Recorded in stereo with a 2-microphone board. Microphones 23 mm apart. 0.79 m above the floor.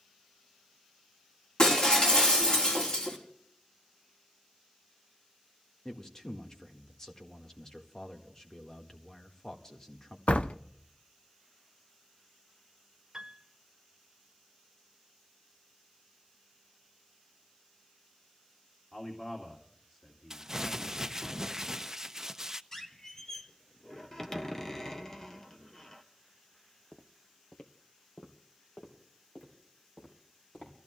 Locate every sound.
1.6 s breaking glass: 45° left (ahead or behind), 3.5 m
5.8 s a man speaking: 20° left (ahead or behind), 1.7 m
10.3 s a door slam: 70° left (ahead or behind), 0.6 m
13.1 s a piano: 30° right (ahead or behind), 1.2 m
18.9 s a man speaking: 35° left (ahead or behind), 2 m
20.3 s crumpling: 20° right (ahead or behind), 0.5 m
22.7 s a squeak: 15° left (ahead or behind), 1.3 m
26.9 s footsteps: 15° left (ahead or behind), 1.4 m; by 30.7 s 80° left, 6 m